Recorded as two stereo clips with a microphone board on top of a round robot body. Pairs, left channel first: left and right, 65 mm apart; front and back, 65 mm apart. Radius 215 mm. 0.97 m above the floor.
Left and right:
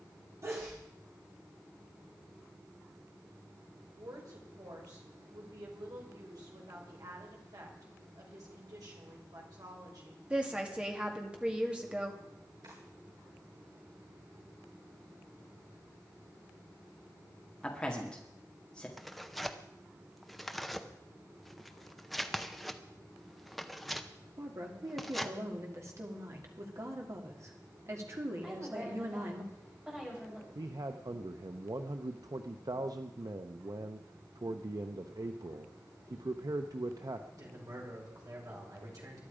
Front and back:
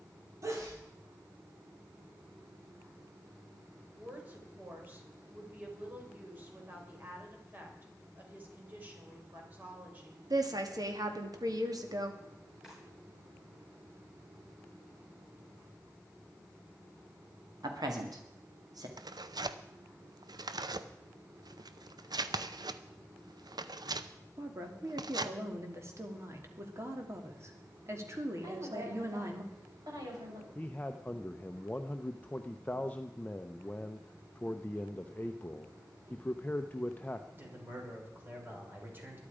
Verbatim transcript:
Words, of course, would be of little use without the added effect of his conditional reflexology. This, I say, happened three years ago. A present. Sit. Barbara, we are here alone in the still night, with God above us, as truly I'm as though you and I... But I overlooked. He had under him one hundred twenty thousand men when, toward the end of April, he prepared to attack. In the murder of Clerval, I returned to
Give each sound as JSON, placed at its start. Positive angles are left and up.
{"t": 0.4, "sound": "a sneeze", "azimuth_deg": -140, "distance_m": 3.0}
{"t": 4.0, "sound": "a woman speaking", "azimuth_deg": -115, "distance_m": 5.0}
{"t": 10.3, "sound": "a woman speaking", "azimuth_deg": -165, "distance_m": 2.5}
{"t": 12.6, "sound": "a drawer", "azimuth_deg": -95, "distance_m": 7.0}
{"t": 17.6, "sound": "a man speaking", "azimuth_deg": 170, "distance_m": 2.0}
{"t": 19.0, "sound": "tearing paper", "azimuth_deg": 180, "distance_m": 0.7}
{"t": 24.4, "sound": "a woman speaking", "azimuth_deg": -135, "distance_m": 3.0}
{"t": 28.4, "sound": "a woman speaking", "azimuth_deg": -165, "distance_m": 6.0}
{"t": 30.6, "sound": "a man speaking", "azimuth_deg": -65, "distance_m": 0.8}
{"t": 37.4, "sound": "a man speaking", "azimuth_deg": -120, "distance_m": 5.5}